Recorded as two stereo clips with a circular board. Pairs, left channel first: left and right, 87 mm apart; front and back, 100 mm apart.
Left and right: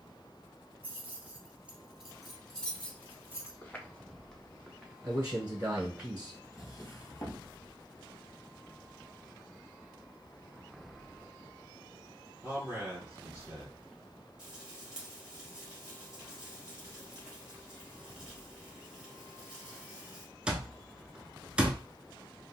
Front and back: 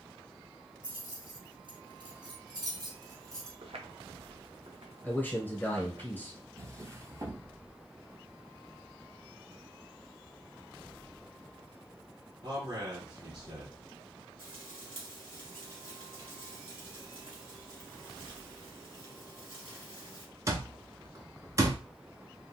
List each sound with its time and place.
0.8 s keys jangling: 155° right, 1.5 m; by 3.5 s 130° left, 1.0 m
3.6 s footsteps: 160° left, 0.9 m; by 6.0 s 170° right, 2 m
5.0 s a man speaking: 45° right, 1.1 m
6.6 s a drawer: 130° left, 0.8 m
12.4 s a man speaking: 150° right, 2.5 m
14.4 s frying: 170° right, 2 m
20.5 s an alarm clock: 155° right, 0.6 m